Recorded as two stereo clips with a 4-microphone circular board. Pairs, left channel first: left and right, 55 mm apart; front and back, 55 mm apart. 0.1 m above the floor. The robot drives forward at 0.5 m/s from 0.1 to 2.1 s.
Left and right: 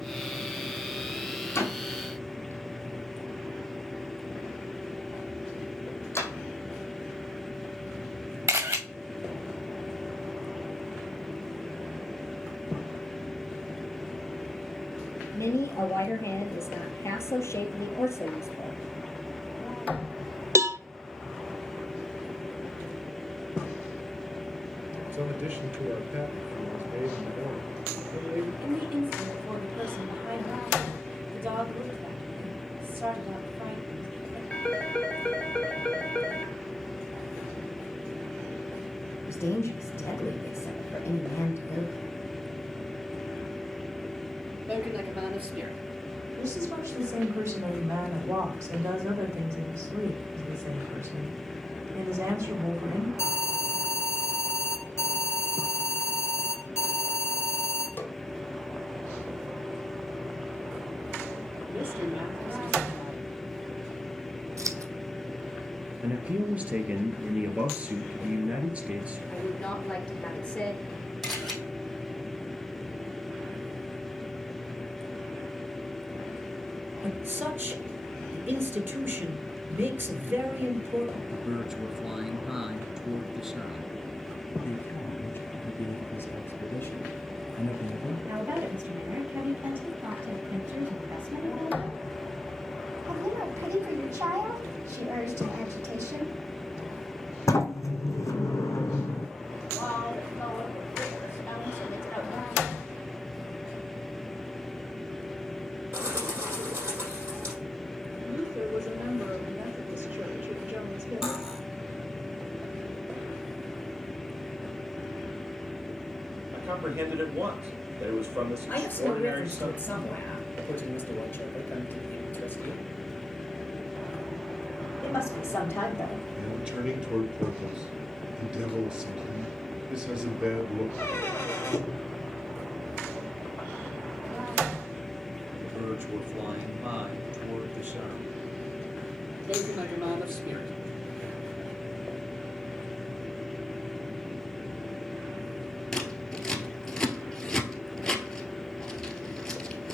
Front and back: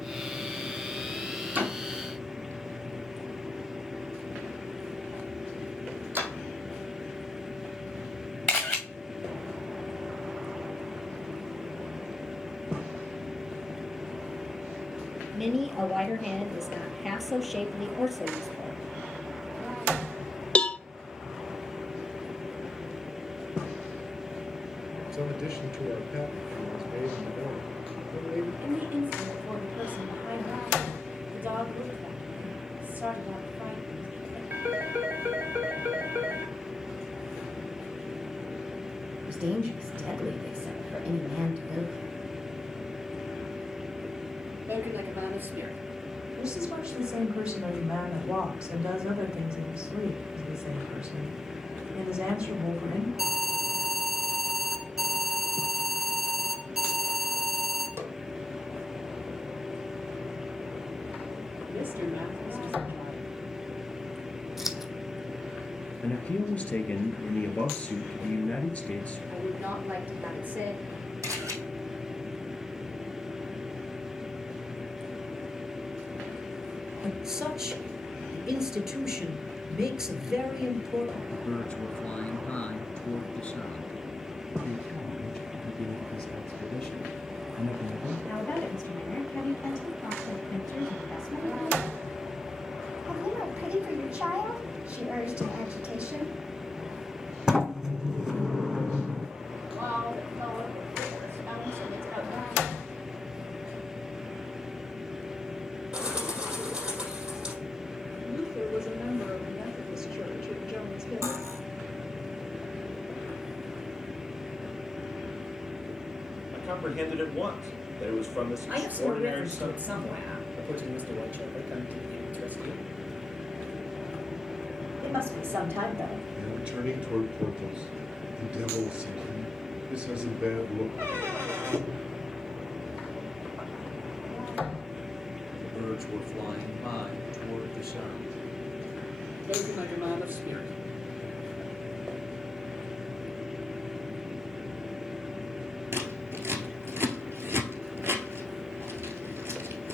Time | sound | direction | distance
1.6 | a door slam | 125° left | 2 m
8.5 | a camera shutter | 75° right | 1.7 m
15.3 | a woman speaking | 100° left | 2.5 m
20.6 | a cowbell | 65° right | 0.5 m
25.1 | a man speaking | 105° right | 1.5 m
28.6 | a woman speaking | 125° right | 3 m
34.5 | a phone ringing | 155° left | 1.0 m
39.3 | a woman speaking | 125° left | 2 m
44.7 | a man speaking | 145° right | 1.9 m
46.4 | a woman speaking | 115° right | 4 m
53.2 | an alarm | 105° left | 2.5 m
58.0 | a snare drum | 140° left | 0.8 m
61.7 | a woman speaking | 135° right | 2.5 m
64.6 | scissors | 95° right | 0.8 m
66.0 | a man speaking | 50° right | 1.8 m
69.3 | a woman speaking | 155° left | 1.7 m
71.2 | a camera shutter | straight behind | 2.5 m
77.0 | a man speaking | 105° right | 1.4 m
81.3 | a man speaking | 25° right | 1.2 m
84.6 | a man speaking | 110° left | 1.6 m
88.3 | a woman speaking | 80° right | 2 m
93.1 | a woman speaking | 120° right | 4 m
97.5 | a sliding door | 100° left | 1.5 m
99.7 | a woman speaking | 150° left | 3 m
105.9 | a bird | 105° right | 4 m
108.2 | a woman speaking | 105° right | 2 m
111.2 | cutlery clinking | 170° right | 1.7 m
116.5 | a man speaking | 95° right | 2 m
118.7 | a man speaking | 135° left | 2.5 m
125.0 | a woman speaking | 150° left | 2.5 m
126.4 | a man speaking | 135° right | 1.8 m
131.0 | a squeak | 150° left | 3 m
135.6 | a man speaking | 95° right | 2.0 m
139.5 | a man speaking | 135° right | 2.5 m
145.9 | scissors | 170° left | 1.4 m